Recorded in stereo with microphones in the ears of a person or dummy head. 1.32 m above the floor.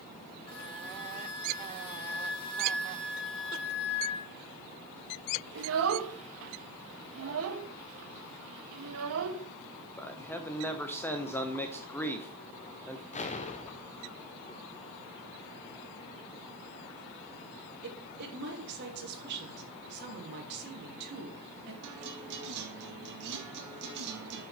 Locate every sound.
0.5 s a flute: 30° left (ahead or behind), 4 m
5.5 s a child speaking: 70° right (ahead or behind), 1.1 m
10.0 s a man speaking: 10° left (ahead or behind), 0.9 m
13.1 s an explosion: 35° left (ahead or behind), 0.8 m
17.8 s a woman speaking: 55° right (ahead or behind), 2.5 m
21.8 s a guitar: 55° right (ahead or behind), 2.0 m